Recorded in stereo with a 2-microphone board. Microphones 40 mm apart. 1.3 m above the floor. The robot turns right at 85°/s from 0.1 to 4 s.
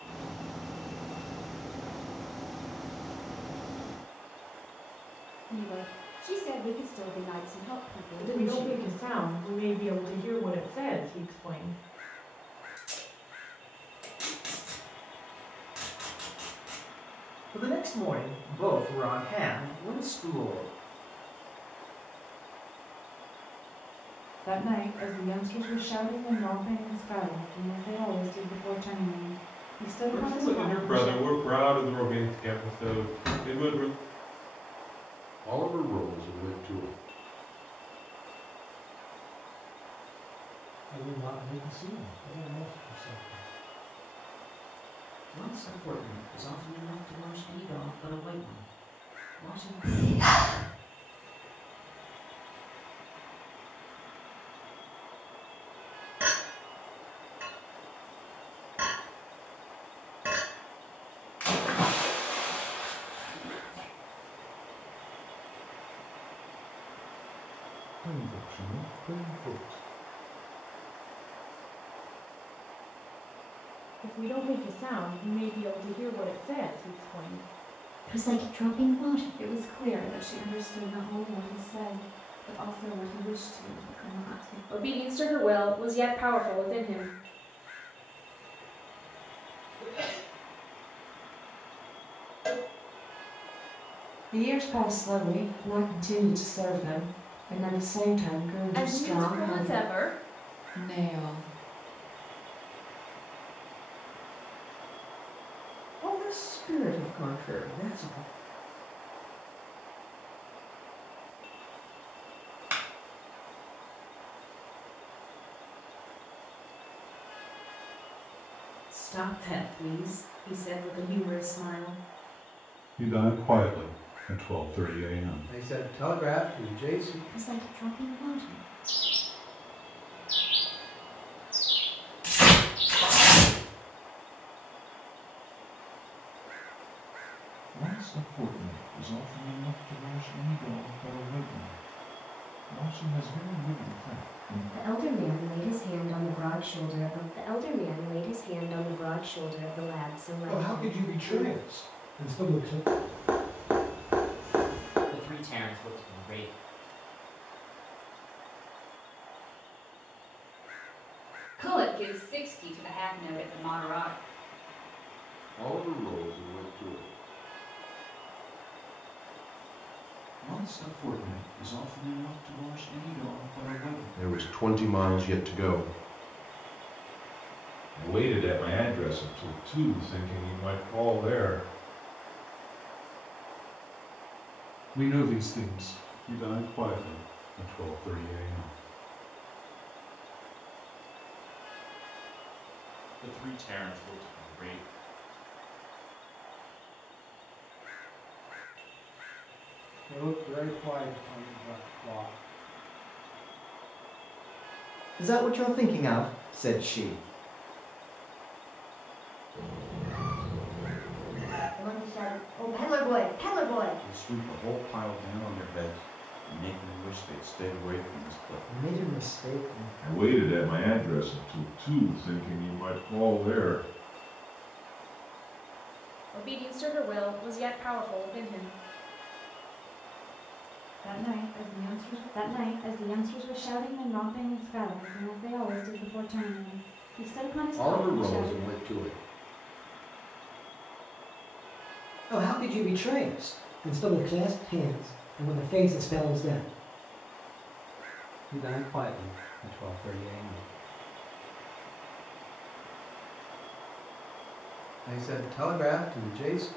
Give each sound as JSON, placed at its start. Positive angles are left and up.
{"t": 5.5, "sound": "a woman speaking", "side_deg": 80, "distance_m": 0.6}
{"t": 8.2, "sound": "a woman speaking", "side_deg": 40, "distance_m": 0.9}
{"t": 12.8, "sound": "tape being pulled", "side_deg": -10, "distance_m": 1.4}
{"t": 17.5, "sound": "a man speaking", "side_deg": 60, "distance_m": 0.9}
{"t": 24.5, "sound": "a woman speaking", "side_deg": 75, "distance_m": 0.8}
{"t": 30.1, "sound": "a man speaking", "side_deg": 50, "distance_m": 0.9}
{"t": 32.9, "sound": "a drawer", "side_deg": -5, "distance_m": 1.1}
{"t": 35.5, "sound": "a man speaking", "side_deg": -75, "distance_m": 0.7}
{"t": 40.9, "sound": "a man speaking", "side_deg": 65, "distance_m": 1.0}
{"t": 45.3, "sound": "a man speaking", "side_deg": 65, "distance_m": 0.9}
{"t": 49.8, "sound": "breathing", "side_deg": 35, "distance_m": 0.7}
{"t": 56.2, "sound": "a clink", "side_deg": -60, "distance_m": 0.8}
{"t": 61.4, "sound": "a splash", "side_deg": 40, "distance_m": 1.6}
{"t": 68.0, "sound": "a man speaking", "side_deg": -60, "distance_m": 0.8}
{"t": 74.0, "sound": "a woman speaking", "side_deg": 70, "distance_m": 0.5}
{"t": 78.1, "sound": "a woman speaking", "side_deg": 25, "distance_m": 0.7}
{"t": 79.4, "sound": "a woman speaking", "side_deg": 70, "distance_m": 1.0}
{"t": 84.7, "sound": "a woman speaking", "side_deg": -30, "distance_m": 0.6}
{"t": 89.8, "sound": "a sneeze", "side_deg": -30, "distance_m": 0.7}
{"t": 92.5, "sound": "a cowbell", "side_deg": 10, "distance_m": 0.5}
{"t": 94.3, "sound": "a woman speaking", "side_deg": 10, "distance_m": 1.0}
{"t": 98.7, "sound": "a woman speaking", "side_deg": 30, "distance_m": 0.5}
{"t": 100.8, "sound": "a woman speaking", "side_deg": 5, "distance_m": 0.6}
{"t": 106.0, "sound": "a woman speaking", "side_deg": 50, "distance_m": 1.1}
{"t": 112.7, "sound": "a clap", "side_deg": -65, "distance_m": 0.7}
{"t": 118.9, "sound": "a woman speaking", "side_deg": 60, "distance_m": 0.9}
{"t": 123.0, "sound": "a man speaking", "side_deg": -50, "distance_m": 1.0}
{"t": 125.5, "sound": "a man speaking", "side_deg": 50, "distance_m": 0.9}
{"t": 127.3, "sound": "a woman speaking", "side_deg": 70, "distance_m": 1.0}
{"t": 128.8, "sound": "a bird", "side_deg": 35, "distance_m": 1.4}
{"t": 132.2, "sound": "tearing paper", "side_deg": 40, "distance_m": 1.7}
{"t": 137.7, "sound": "a man speaking", "side_deg": 55, "distance_m": 1.3}
{"t": 144.7, "sound": "a woman speaking", "side_deg": -30, "distance_m": 1.2}
{"t": 147.3, "sound": "a woman speaking", "side_deg": 20, "distance_m": 0.7}
{"t": 150.5, "sound": "a man speaking", "side_deg": 55, "distance_m": 1.2}
{"t": 152.9, "sound": "dripping", "side_deg": -50, "distance_m": 0.6}
{"t": 155.1, "sound": "a man speaking", "side_deg": 55, "distance_m": 1.1}
{"t": 161.6, "sound": "a woman speaking", "side_deg": 55, "distance_m": 1.0}
{"t": 165.6, "sound": "a man speaking", "side_deg": 45, "distance_m": 0.6}
{"t": 170.4, "sound": "a man speaking", "side_deg": 15, "distance_m": 1.1}
{"t": 174.2, "sound": "a man speaking", "side_deg": 20, "distance_m": 0.5}
{"t": 178.0, "sound": "a man speaking", "side_deg": 35, "distance_m": 0.9}
{"t": 184.9, "sound": "a man speaking", "side_deg": 0, "distance_m": 0.8}
{"t": 186.3, "sound": "a man speaking", "side_deg": 45, "distance_m": 0.7}
{"t": 193.2, "sound": "a man speaking", "side_deg": 5, "distance_m": 0.9}
{"t": 200.1, "sound": "a man speaking", "side_deg": 50, "distance_m": 1.4}
{"t": 205.2, "sound": "a man speaking", "side_deg": 40, "distance_m": 0.6}
{"t": 209.6, "sound": "a squeak", "side_deg": -60, "distance_m": 0.6}
{"t": 211.8, "sound": "a woman speaking", "side_deg": 35, "distance_m": 0.8}
{"t": 214.0, "sound": "a man speaking", "side_deg": 55, "distance_m": 0.7}
{"t": 218.7, "sound": "a man speaking", "side_deg": -75, "distance_m": 0.6}
{"t": 220.0, "sound": "a man speaking", "side_deg": 45, "distance_m": 1.2}
{"t": 226.3, "sound": "a woman speaking", "side_deg": 5, "distance_m": 0.6}
{"t": 231.0, "sound": "a woman speaking", "side_deg": 55, "distance_m": 1.2}
{"t": 232.3, "sound": "a woman speaking", "side_deg": 20, "distance_m": 0.5}
{"t": 237.8, "sound": "a man speaking", "side_deg": 20, "distance_m": 0.6}
{"t": 242.3, "sound": "a man speaking", "side_deg": 45, "distance_m": 0.6}
{"t": 248.5, "sound": "a man speaking", "side_deg": -50, "distance_m": 1.0}
{"t": 255.1, "sound": "a man speaking", "side_deg": 15, "distance_m": 0.7}